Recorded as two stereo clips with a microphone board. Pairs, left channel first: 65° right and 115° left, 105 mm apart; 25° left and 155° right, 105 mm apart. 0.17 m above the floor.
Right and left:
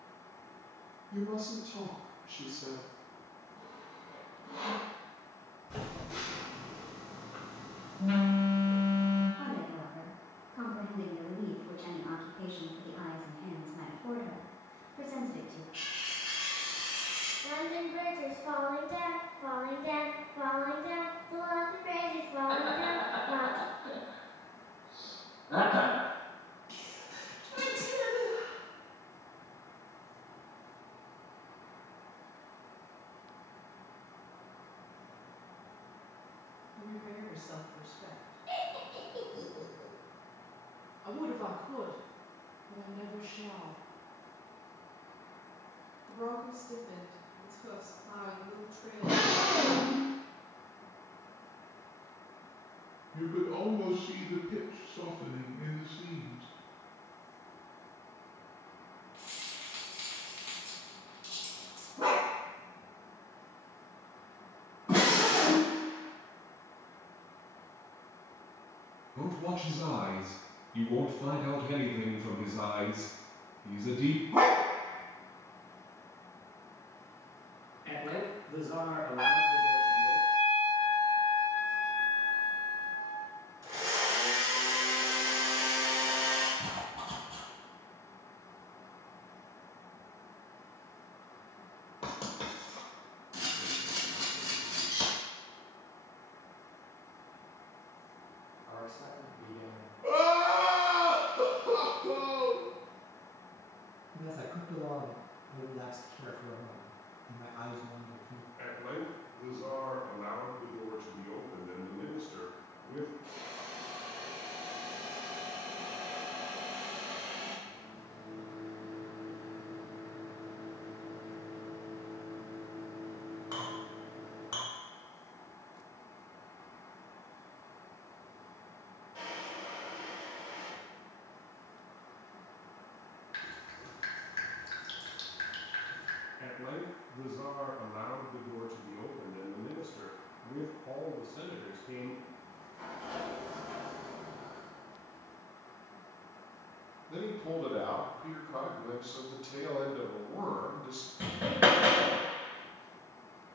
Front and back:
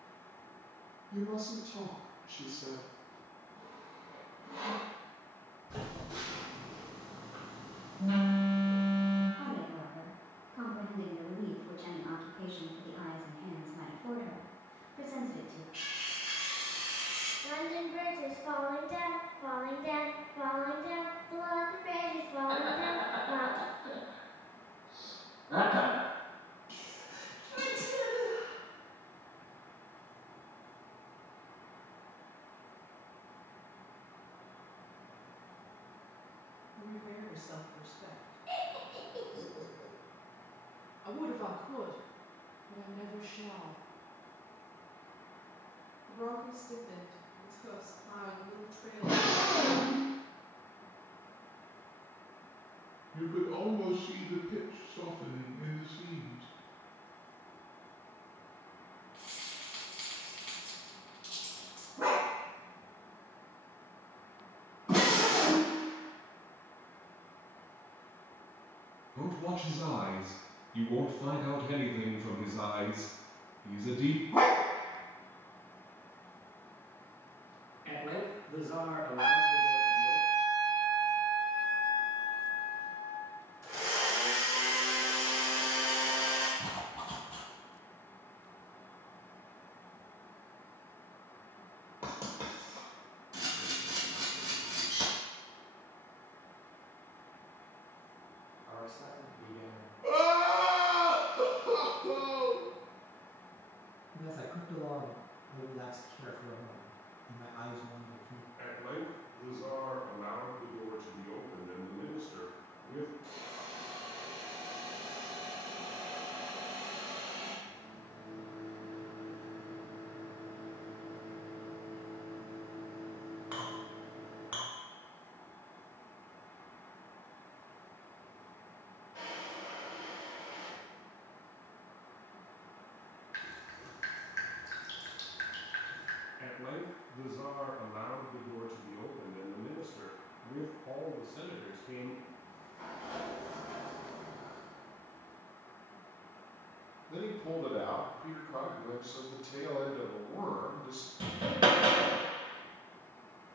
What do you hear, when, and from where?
1.1 s a woman speaking: 140° right, 1.6 m
3.5 s sawing: 100° right, 1.3 m
5.7 s a phone buzzing: 165° right, 1.2 m
9.4 s a woman speaking: 125° right, 1.3 m
15.7 s cutlery clinking: 75° right, 1.8 m
17.4 s singing: 125° left, 0.8 m
22.5 s laughter: 105° right, 1.4 m
26.7 s a sneeze: 150° left, 1.2 m
36.8 s a woman speaking: 135° right, 1.1 m
38.5 s laughter: 60° right, 1.9 m
41.0 s a woman speaking: 15° right, 1.6 m
46.1 s a woman speaking: 95° left, 1.0 m
49.0 s a scream: 60° left, 1.3 m
53.1 s a man speaking: 55° right, 1.7 m
59.1 s keys jangling: 85° left, 1.0 m
62.0 s a dog barking: 140° left, 0.8 m
64.9 s a scream: 60° right, 1.3 m
69.2 s a man speaking: 140° left, 1.1 m
74.3 s a dog barking: 70° left, 0.6 m
77.8 s a man speaking: 45° right, 1.5 m
79.2 s a trumpet: 155° right, 1.4 m
83.6 s a blender: 80° left, 1.0 m
86.6 s a zipper: 100° left, 1.0 m
92.0 s writing: 90° right, 1.0 m
93.3 s a camera shutter: 165° left, 0.8 m
98.7 s a man speaking: 70° right, 1.1 m
100.0 s crying: 100° left, 0.5 m
104.1 s a man speaking: 100° left, 1.6 m
108.6 s a man speaking: 120° right, 1.6 m
113.2 s a hiss: 170° right, 0.8 m
117.7 s a microwave: 70° right, 2.0 m
123.5 s a clink: 135° left, 0.7 m
129.2 s a drawer: 30° right, 1.2 m
133.3 s dripping: 35° right, 0.5 m
136.4 s a man speaking: 120° left, 1.3 m
142.3 s a sliding door: 35° left, 0.9 m
147.1 s a man speaking: 20° left, 1.2 m
151.2 s hammering: straight behind, 0.5 m